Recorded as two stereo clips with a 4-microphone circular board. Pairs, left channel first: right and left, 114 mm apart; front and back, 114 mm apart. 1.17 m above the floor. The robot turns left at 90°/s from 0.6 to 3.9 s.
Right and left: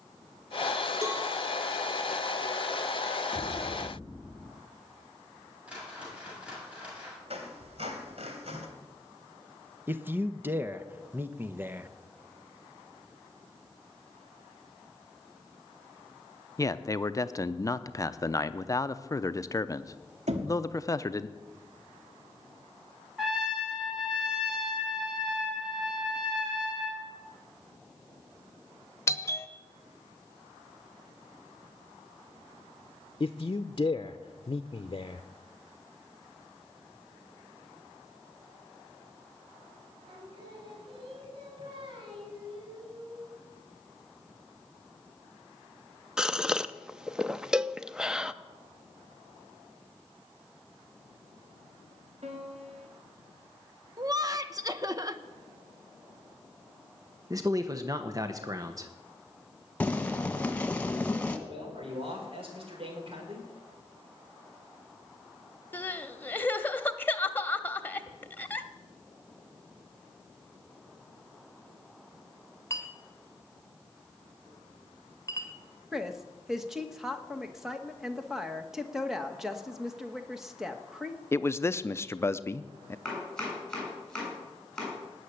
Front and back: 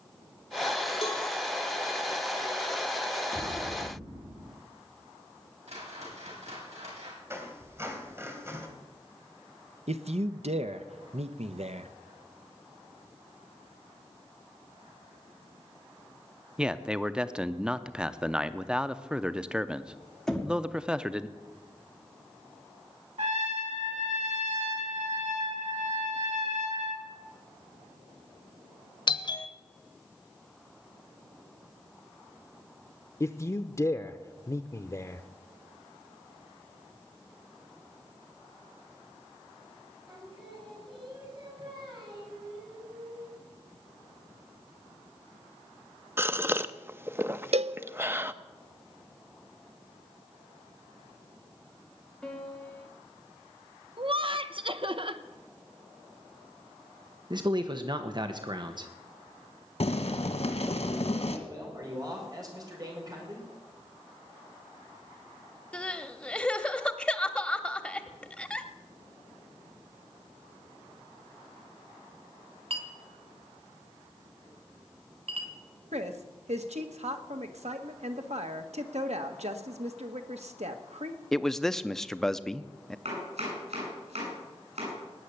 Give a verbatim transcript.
If you dare meet me there. Yet they were destined not to pass the night without a further disturbance, though the professor did. If you dare meet me there. This belief was not without its grounds. Well, are you off? Asked Mister Damon kindly. Oh, God! Chris, his cheeks hot from excitement and the fire, tiptoed out just as Mister Wicker's step creaked. It was this, Mister Busby.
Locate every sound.
1.0 s a cowbell: 30° left, 3.5 m; by 1.2 s 10° left, 3.5 m
3.3 s an explosion: 115° right, 1.8 m; by 4.5 s 165° right, 1.8 m
5.7 s a whoosh: 170° left, 7.5 m
7.3 s a squeak: 115° left, 2.5 m
9.9 s a man speaking: 160° left, 0.7 m
16.6 s a man speaking: 105° right, 0.6 m
20.3 s knocking: 85° left, 2 m
23.2 s a trumpet: 175° left, 4.5 m
29.1 s a doorbell: 35° right, 1.0 m
33.2 s a man speaking: 55° right, 0.7 m
40.1 s singing: 130° left, 5 m
46.2 s a gasp: 160° left, 0.5 m
47.5 s a cowbell: 175° left, 0.5 m
52.2 s a piano: 80° left, 3 m
54.0 s laughter: 145° left, 0.9 m
57.3 s a man speaking: 140° left, 1.0 m
59.8 s boiling: 15° right, 1.5 m
61.5 s a man speaking: 125° left, 5.5 m
65.7 s crying: 65° right, 1.0 m
72.7 s a clink: 155° right, 3 m
75.9 s a woman speaking: 175° left, 1.5 m
81.3 s a man speaking: 80° right, 0.5 m
83.0 s chopping: 175° right, 8 m